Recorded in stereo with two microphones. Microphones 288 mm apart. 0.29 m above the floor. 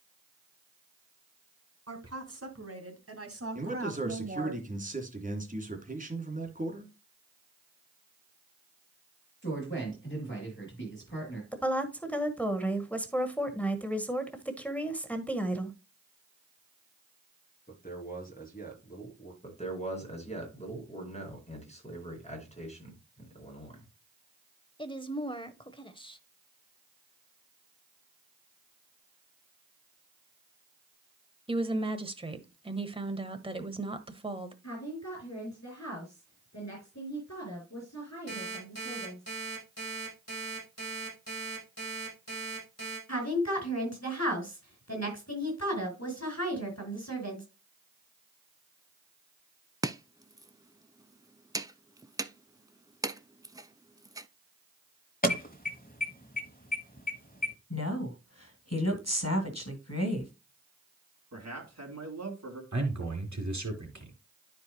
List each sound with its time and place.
1.9 s a woman speaking: 60° right (ahead or behind), 3.5 m; by 4.5 s 40° right (ahead or behind), 1.9 m
3.5 s a man speaking: 30° right (ahead or behind), 2.5 m
9.4 s a woman speaking: 40° left (ahead or behind), 7.5 m
11.5 s a woman speaking: 5° left (ahead or behind), 1.4 m
17.7 s a man speaking: 30° left (ahead or behind), 3.5 m
19.4 s a man speaking: 25° left (ahead or behind), 4 m
24.8 s a woman speaking: 15° left (ahead or behind), 1.0 m
31.5 s a woman speaking: 20° right (ahead or behind), 1.1 m
34.6 s a woman speaking: 65° left (ahead or behind), 5 m
38.3 s an alarm clock: 60° left (ahead or behind), 5.5 m
43.1 s a woman speaking: 60° left (ahead or behind), 4.5 m
49.8 s chopping: 15° right (ahead or behind), 0.5 m
55.2 s an alarm: 30° left (ahead or behind), 1.2 m
57.7 s a woman speaking: 60° left (ahead or behind), 2.5 m
61.3 s a man speaking: 65° right (ahead or behind), 3.5 m
62.7 s a man speaking: 75° right (ahead or behind), 4 m